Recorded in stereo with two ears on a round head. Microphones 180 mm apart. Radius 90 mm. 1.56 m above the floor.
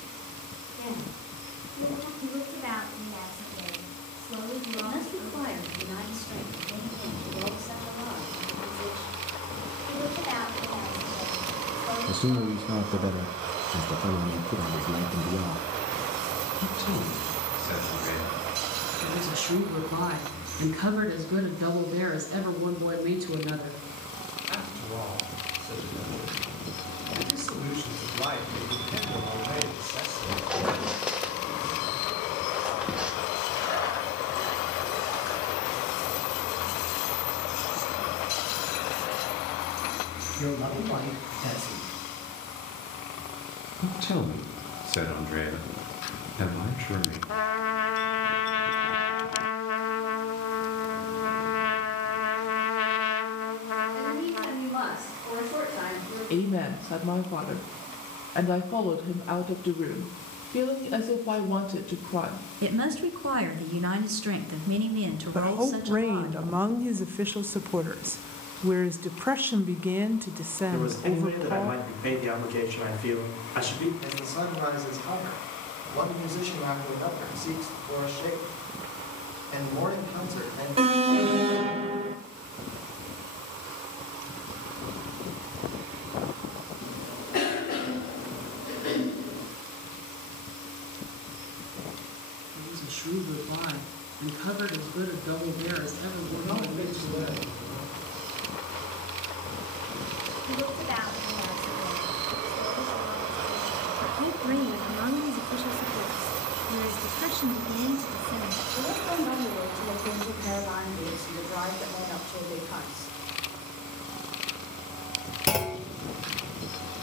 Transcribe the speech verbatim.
Yeah. He looked about in the absent way, slowly drew off. It must require united strength of many men to roll aside a log from the position. He looked about in the absent way, slowly. The sooner we start, the better, as the fellow may put on his life and be off. He too, said Lorena. It was a shrewd reply, and covered as good a double dare as ever one boy made to another. After all, said the other, the dissolutions of life may depend on our way of necessity. Your loving wife, Betsy. Oh, tell me, said Andrea, am I dreaming? In the meantime, you must, for a short time. Amen, said my father, and I followed him out of the room, feeling as if I wanted to cry. It must require the united strength of many men to roll such a log. But hope reigned among his official supporters, whereas depression began to descend. There was any way that I might be paid the obligation I feel I should be. As the sun rises higher, one musician after another seeks for a shade, and the morning concert and it was a shrewd reply, and covered as good a double dare as ever one not made to live. He looked about in the absent way. Hope reigned among his official supporters, whereas depression began to descend. They left on Monday to look into caravan gates and the drive that led up to a big house.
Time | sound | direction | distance
0.8 | a woman speaking | 55° left (ahead or behind) | 3 m
2.2 | a woman speaking | 10° right (ahead or behind) | 3 m
4.7 | a woman speaking | 20° left (ahead or behind) | 4 m
9.9 | a woman speaking | 15° left (ahead or behind) | 5 m
12.1 | a man speaking | 25° right (ahead or behind) | 0.5 m
16.6 | a man speaking | 45° left (ahead or behind) | 3.5 m
19.0 | a woman speaking | 90° right | 1.2 m
24.5 | a man speaking | 5° right (ahead or behind) | 2.5 m
30.2 | a squeak | 5° right (ahead or behind) | 0.7 m
33.5 | a splash | 50° left (ahead or behind) | 3.5 m
40.4 | a man speaking | 80° left | 4 m
43.8 | a man speaking | 45° left (ahead or behind) | 1.1 m
47.3 | a trumpet | 75° left (ahead or behind) | 0.9 m
53.9 | a woman speaking | 35° left (ahead or behind) | 4.5 m
56.3 | a woman speaking | 40° left (ahead or behind) | 1.0 m
62.6 | a woman speaking | 70° right (ahead or behind) | 1.1 m
65.3 | a woman speaking | 10° right (ahead or behind) | 0.5 m
70.7 | a man speaking | 60° left (ahead or behind) | 4.5 m
74.0 | a man speaking | 35° left (ahead or behind) | 4.5 m
80.8 | an alarm | 30° right (ahead or behind) | 0.7 m
86.8 | a cough | 45° left (ahead or behind) | 2.5 m
92.5 | a woman speaking | 65° right (ahead or behind) | 1.8 m
96.4 | a man speaking | 35° left (ahead or behind) | 4 m
100.5 | a woman speaking | 60° left (ahead or behind) | 2 m
104.0 | a woman speaking | 55° right (ahead or behind) | 0.5 m
108.7 | a woman speaking | 20° left (ahead or behind) | 5.5 m
115.5 | a clunk | centre (ahead or behind) | 0.6 m